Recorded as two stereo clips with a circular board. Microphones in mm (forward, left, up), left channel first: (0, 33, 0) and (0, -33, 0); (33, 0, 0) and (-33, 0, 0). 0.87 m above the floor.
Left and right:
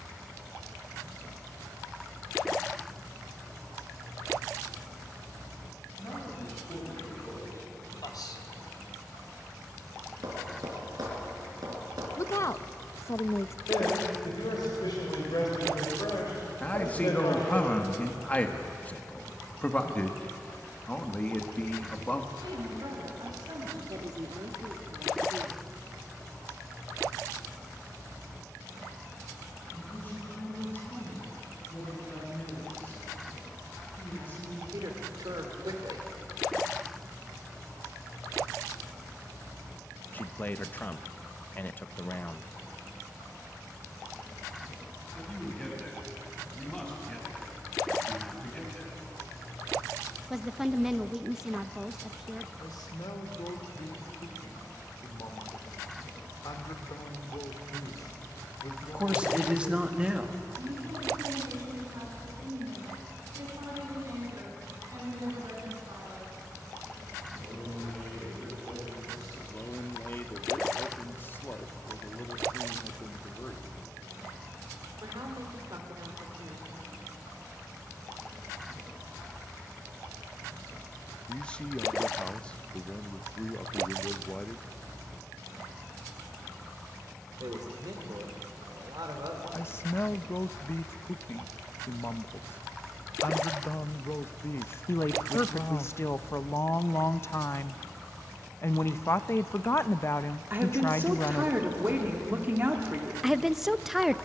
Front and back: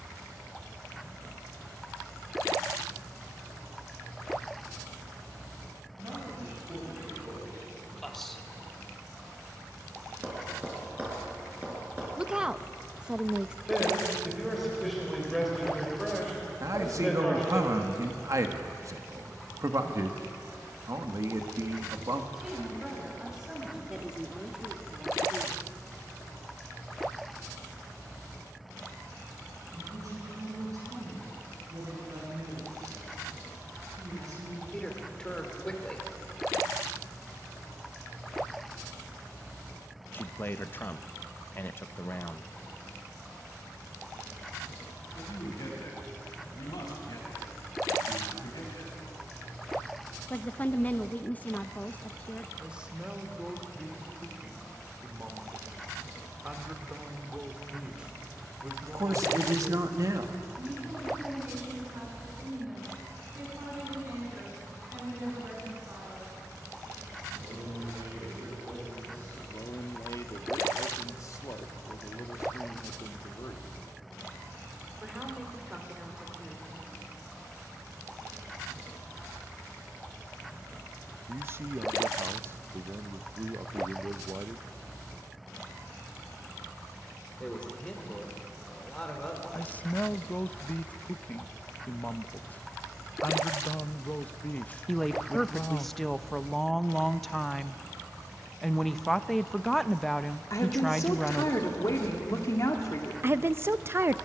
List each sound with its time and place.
6.0 s a man speaking: 130° left, 7 m
8.0 s a man speaking: 85° left, 2.5 m
10.2 s tapping: 115° right, 6.5 m
12.2 s a woman speaking: 105° left, 0.7 m
13.7 s a man speaking: 90° left, 4 m
16.6 s a man speaking: 155° left, 1.5 m
22.4 s a woman speaking: 100° right, 6.5 m
23.9 s a woman speaking: 100° right, 1.8 m
29.7 s a woman speaking: 150° left, 10 m
34.7 s a man speaking: 75° right, 3.5 m
40.1 s a man speaking: 40° left, 0.6 m
45.1 s a man speaking: 15° left, 7 m
50.3 s a woman speaking: 15° right, 0.7 m
52.6 s a man speaking: 105° left, 2.5 m
58.8 s a man speaking: 160° right, 1.6 m
60.6 s a woman speaking: 130° right, 9 m
67.3 s a man speaking: 175° left, 7.5 m
69.5 s a man speaking: 35° left, 1.5 m
75.0 s a woman speaking: 105° right, 3.5 m
81.3 s a man speaking: 155° left, 0.5 m
87.4 s a man speaking: 75° right, 3.5 m
89.5 s a man speaking: 55° left, 0.6 m
94.9 s a woman speaking: 85° left, 0.5 m
100.5 s a woman speaking: 35° right, 2.5 m
103.2 s a woman speaking: 170° right, 0.5 m